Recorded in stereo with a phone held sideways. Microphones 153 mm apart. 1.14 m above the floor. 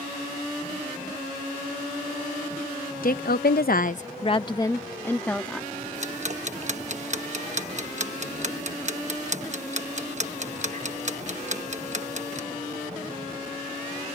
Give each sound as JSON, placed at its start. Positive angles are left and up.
{"t": 3.0, "sound": "a woman speaking", "side_deg": 70}
{"t": 6.0, "sound": "ticking", "side_deg": -50}